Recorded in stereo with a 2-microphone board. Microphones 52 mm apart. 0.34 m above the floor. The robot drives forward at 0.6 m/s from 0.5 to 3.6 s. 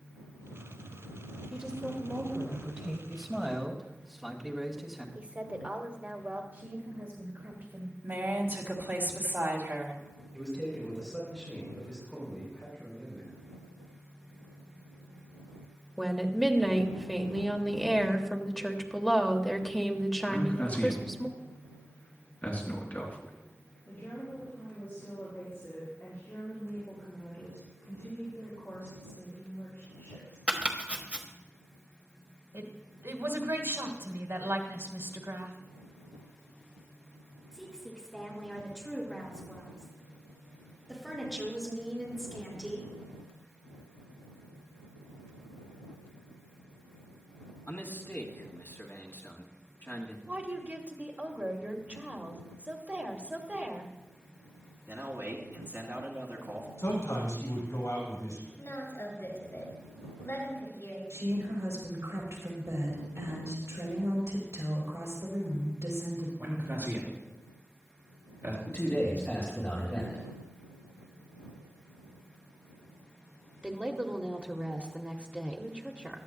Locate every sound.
1.5 s a woman speaking: 20° right (ahead or behind), 1.1 m; by 3.0 s 15° right (ahead or behind), 1.5 m
3.1 s a man speaking: 5° right (ahead or behind), 1.5 m; by 5.0 s centre (ahead or behind), 1.8 m
5.2 s a woman speaking: 30° right (ahead or behind), 1.3 m
6.5 s a woman speaking: 50° right (ahead or behind), 1.7 m
8.0 s a woman speaking: 50° right (ahead or behind), 2 m
10.3 s a man speaking: 15° left (ahead or behind), 6 m
16.0 s a woman speaking: 5° left (ahead or behind), 1.0 m
20.3 s a man speaking: 35° left (ahead or behind), 3 m
23.9 s a woman speaking: 50° left (ahead or behind), 5 m
30.5 s chopping: 25° right (ahead or behind), 1.2 m
32.5 s a woman speaking: 60° right (ahead or behind), 1.6 m
37.5 s a woman speaking: 15° left (ahead or behind), 4.5 m
40.9 s a woman speaking: 5° right (ahead or behind), 4.5 m
47.7 s a man speaking: 45° left (ahead or behind), 2 m
50.3 s a woman speaking: 30° right (ahead or behind), 1.6 m
54.9 s a man speaking: 50° right (ahead or behind), 2.5 m
56.8 s a man speaking: 80° left, 6.5 m
58.6 s a woman speaking: 55° left (ahead or behind), 5 m
61.1 s a woman speaking: 70° right (ahead or behind), 6 m
66.4 s a man speaking: 45° right (ahead or behind), 5 m
68.7 s a man speaking: 35° left (ahead or behind), 3 m
73.6 s a woman speaking: 25° right (ahead or behind), 1.0 m